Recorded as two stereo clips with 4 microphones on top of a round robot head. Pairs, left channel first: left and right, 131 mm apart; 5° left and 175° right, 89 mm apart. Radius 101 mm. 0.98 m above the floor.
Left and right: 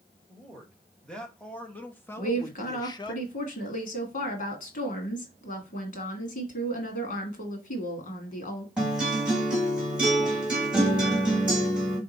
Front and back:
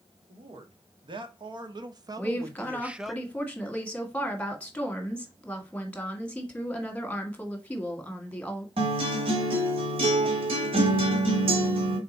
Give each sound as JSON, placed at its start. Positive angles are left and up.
{"t": 0.3, "sound": "a man speaking", "azimuth_deg": 180, "distance_m": 1.7}
{"t": 2.2, "sound": "a woman speaking", "azimuth_deg": 80, "distance_m": 2.0}
{"t": 8.8, "sound": "a guitar", "azimuth_deg": -175, "distance_m": 1.4}